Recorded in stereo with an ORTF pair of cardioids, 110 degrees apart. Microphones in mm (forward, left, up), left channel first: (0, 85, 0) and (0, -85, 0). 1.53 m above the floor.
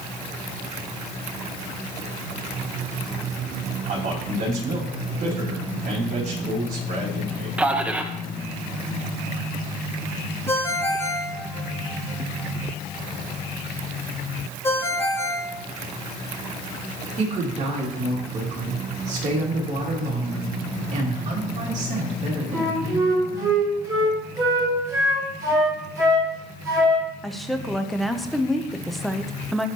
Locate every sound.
3.9 s a man speaking: 50° right, 4.5 m
7.6 s a man speaking: 5° right, 1.1 m
10.5 s a ringtone: 15° left, 2 m
17.2 s a woman speaking: 45° right, 3 m
22.5 s a flute: 20° right, 4 m
27.2 s a woman speaking: straight ahead, 0.7 m